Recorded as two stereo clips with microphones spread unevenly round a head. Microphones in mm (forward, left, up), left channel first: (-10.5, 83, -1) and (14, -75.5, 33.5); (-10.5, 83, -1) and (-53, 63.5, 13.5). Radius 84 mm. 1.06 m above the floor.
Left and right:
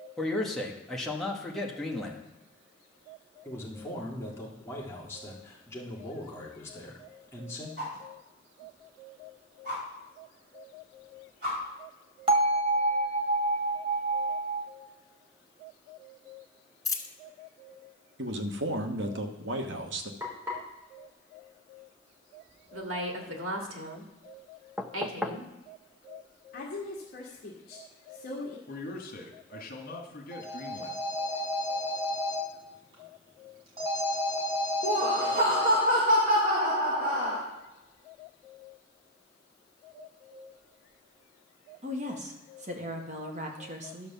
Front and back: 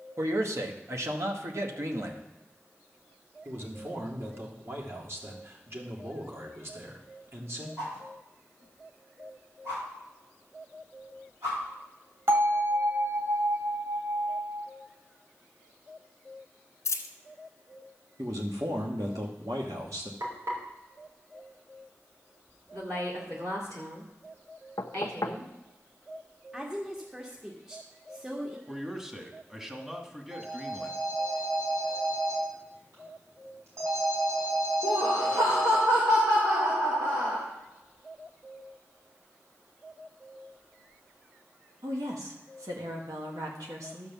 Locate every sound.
0.2 s a man speaking: 175° right, 1.5 m
3.5 s a man speaking: 175° left, 2.5 m
7.8 s a whoosh: 115° right, 5.5 m
12.3 s a bell: 135° right, 1.9 m
16.9 s a dropped coin: 25° left, 1.4 m
18.2 s a man speaking: 105° right, 1.2 m
20.2 s frying: 155° right, 4 m
22.7 s a woman speaking: 85° right, 2 m
24.8 s knocking: 5° left, 0.7 m
26.5 s a woman speaking: 130° left, 1.7 m
28.7 s a man speaking: 125° left, 2 m
30.3 s a phone ringing: 140° right, 5 m
34.8 s laughter: 125° right, 1.7 m
41.8 s a woman speaking: 130° right, 1.8 m